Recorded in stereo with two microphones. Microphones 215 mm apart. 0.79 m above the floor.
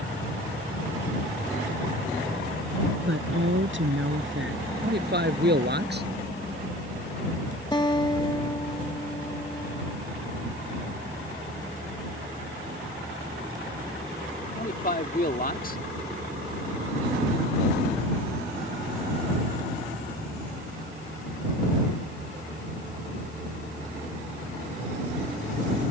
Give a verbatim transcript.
But all to no effect. twenty-five wheel locks? twenty-five wheel locks?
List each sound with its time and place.
3.0 s a woman speaking: 65° right (ahead or behind)
4.8 s a man speaking: 50° right (ahead or behind)
7.7 s a guitar: 20° left (ahead or behind)
14.6 s a man speaking: 40° left (ahead or behind)